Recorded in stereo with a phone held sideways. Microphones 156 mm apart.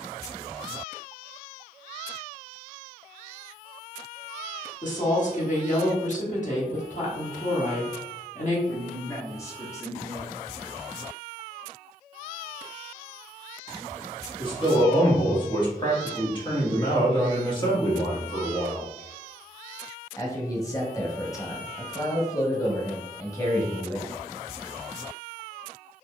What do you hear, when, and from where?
4.8 s a woman speaking: 55° left (ahead or behind), 1.4 m
8.7 s a man speaking: 20° left (ahead or behind), 0.7 m
14.4 s a man speaking: 30° left (ahead or behind), 1.3 m
20.2 s a man speaking: 20° left (ahead or behind), 1.0 m